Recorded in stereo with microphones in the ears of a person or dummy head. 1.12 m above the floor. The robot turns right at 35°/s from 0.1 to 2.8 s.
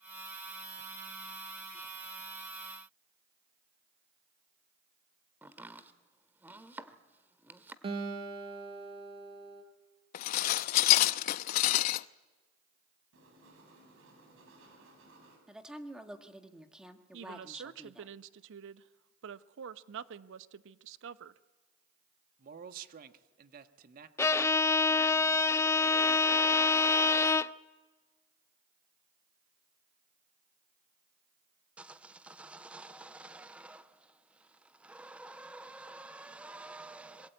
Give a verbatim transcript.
By the time you are located in your camp, your Even wagon a search had been there. instituted, but of course nothing was to be discovered. Moral strength and that tenacity.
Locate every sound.
5.4 s chopping: 15° right (ahead or behind), 1.4 m
7.8 s a guitar: 30° right (ahead or behind), 3 m
10.1 s dishes clattering: 55° left (ahead or behind), 0.6 m
13.1 s writing: 85° right, 8 m
15.5 s a woman speaking: 5° right (ahead or behind), 2 m
17.1 s a woman speaking: 80° right, 0.9 m
22.4 s a man speaking: 55° right (ahead or behind), 1.5 m
24.2 s a violin: 15° left (ahead or behind), 0.5 m
31.8 s sawing: 5° right (ahead or behind), 0.7 m